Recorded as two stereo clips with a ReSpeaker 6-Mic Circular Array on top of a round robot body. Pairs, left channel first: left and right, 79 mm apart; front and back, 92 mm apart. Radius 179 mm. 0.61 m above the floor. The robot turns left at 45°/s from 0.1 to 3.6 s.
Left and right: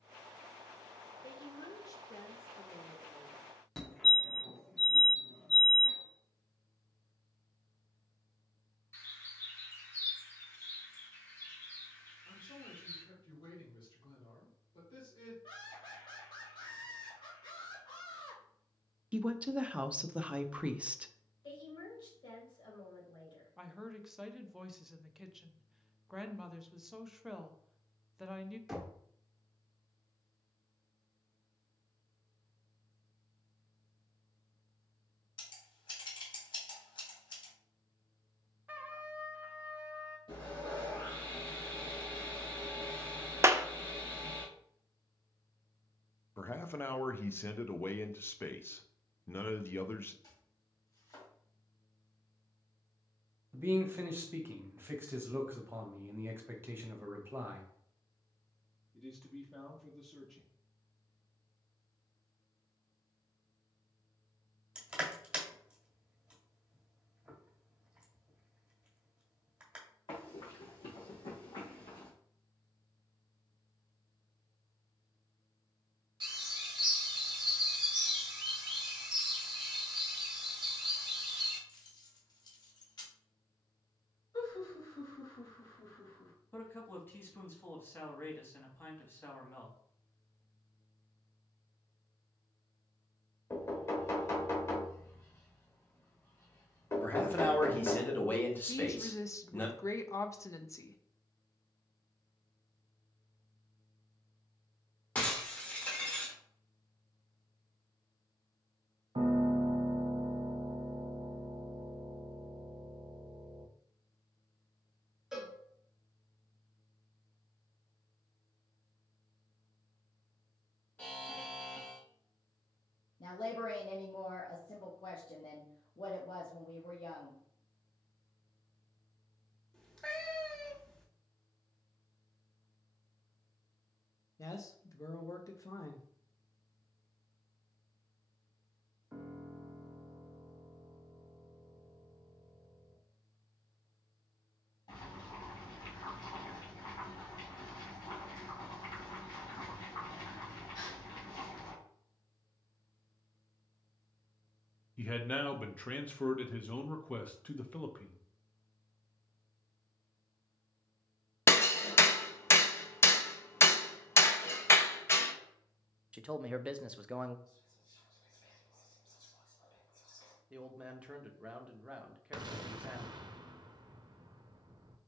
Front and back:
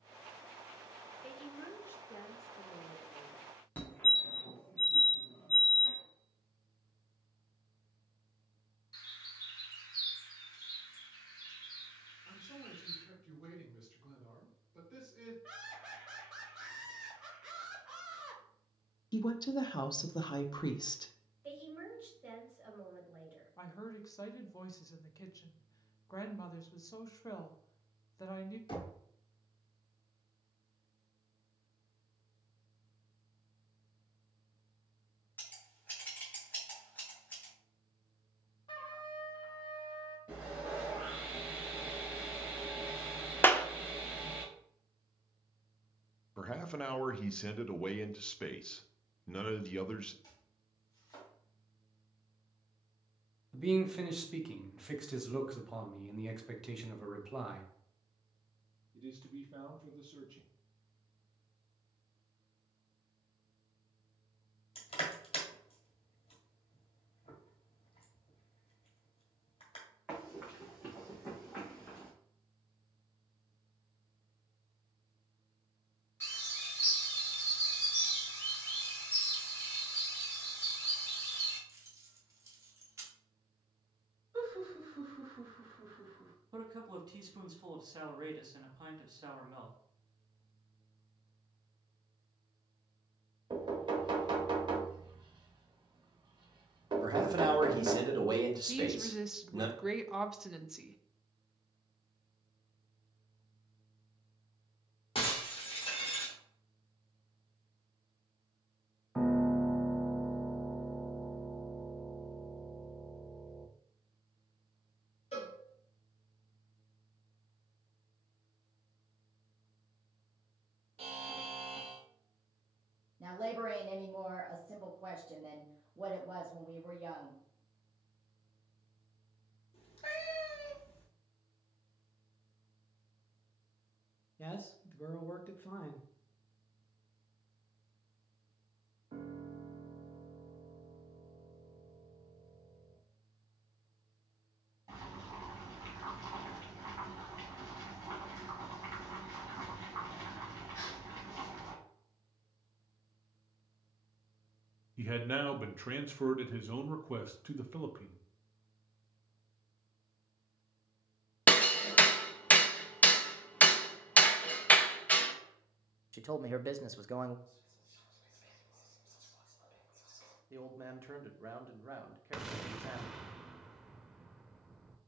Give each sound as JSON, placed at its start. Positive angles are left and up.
{"t": 1.2, "sound": "a woman speaking", "azimuth_deg": 90, "distance_m": 1.0}
{"t": 3.8, "sound": "a fire alarm", "azimuth_deg": 20, "distance_m": 1.5}
{"t": 8.9, "sound": "a bird", "azimuth_deg": 40, "distance_m": 1.8}
{"t": 12.2, "sound": "a man speaking", "azimuth_deg": 95, "distance_m": 2.5}
{"t": 15.4, "sound": "laughter", "azimuth_deg": 100, "distance_m": 2.0}
{"t": 19.1, "sound": "a woman speaking", "azimuth_deg": -15, "distance_m": 0.6}
{"t": 21.4, "sound": "a woman speaking", "azimuth_deg": 110, "distance_m": 2.5}
{"t": 23.6, "sound": "a woman speaking", "azimuth_deg": -5, "distance_m": 0.8}
{"t": 28.7, "sound": "knocking", "azimuth_deg": -5, "distance_m": 1.5}
{"t": 35.4, "sound": "scissors", "azimuth_deg": 75, "distance_m": 0.7}
{"t": 38.7, "sound": "a trumpet", "azimuth_deg": -20, "distance_m": 0.8}
{"t": 40.3, "sound": "sawing", "azimuth_deg": 105, "distance_m": 2.5}
{"t": 43.4, "sound": "a clap", "azimuth_deg": -55, "distance_m": 0.7}
{"t": 46.4, "sound": "a man speaking", "azimuth_deg": 70, "distance_m": 0.6}
{"t": 50.2, "sound": "chopping", "azimuth_deg": 50, "distance_m": 2.0}
{"t": 53.5, "sound": "a man speaking", "azimuth_deg": -100, "distance_m": 1.2}
{"t": 58.9, "sound": "a man speaking", "azimuth_deg": 180, "distance_m": 1.0}
{"t": 64.8, "sound": "crushing", "azimuth_deg": -10, "distance_m": 1.4}
{"t": 70.1, "sound": "running footsteps", "azimuth_deg": 100, "distance_m": 2.5}
{"t": 76.2, "sound": "a bird", "azimuth_deg": -65, "distance_m": 0.5}
{"t": 81.7, "sound": "keys jangling", "azimuth_deg": 125, "distance_m": 1.3}
{"t": 84.3, "sound": "laughter", "azimuth_deg": 125, "distance_m": 1.9}
{"t": 86.5, "sound": "a man speaking", "azimuth_deg": 150, "distance_m": 1.6}
{"t": 93.5, "sound": "knocking", "azimuth_deg": 145, "distance_m": 1.2}
{"t": 97.0, "sound": "a man speaking", "azimuth_deg": 150, "distance_m": 1.2}
{"t": 98.7, "sound": "a woman speaking", "azimuth_deg": 100, "distance_m": 0.7}
{"t": 105.2, "sound": "breaking glass", "azimuth_deg": 20, "distance_m": 1.4}
{"t": 109.2, "sound": "a piano", "azimuth_deg": -90, "distance_m": 0.7}
{"t": 115.3, "sound": "a cowbell", "azimuth_deg": -5, "distance_m": 0.6}
{"t": 121.0, "sound": "a buzzer", "azimuth_deg": 165, "distance_m": 0.6}
{"t": 123.2, "sound": "a woman speaking", "azimuth_deg": 110, "distance_m": 1.1}
{"t": 129.7, "sound": "a cat meowing", "azimuth_deg": 10, "distance_m": 1.1}
{"t": 134.4, "sound": "a man speaking", "azimuth_deg": 60, "distance_m": 0.7}
{"t": 139.1, "sound": "a piano", "azimuth_deg": -155, "distance_m": 0.8}
{"t": 144.9, "sound": "boiling", "azimuth_deg": 125, "distance_m": 1.8}
{"t": 150.7, "sound": "a gasp", "azimuth_deg": 60, "distance_m": 1.8}
{"t": 155.0, "sound": "a man speaking", "azimuth_deg": 145, "distance_m": 0.8}
{"t": 161.5, "sound": "hammering", "azimuth_deg": 60, "distance_m": 0.8}
{"t": 166.1, "sound": "a man speaking", "azimuth_deg": -155, "distance_m": 0.6}
{"t": 167.5, "sound": "whispering", "azimuth_deg": 115, "distance_m": 2.5}
{"t": 170.5, "sound": "a man speaking", "azimuth_deg": -150, "distance_m": 0.9}
{"t": 172.3, "sound": "an explosion", "azimuth_deg": -95, "distance_m": 0.7}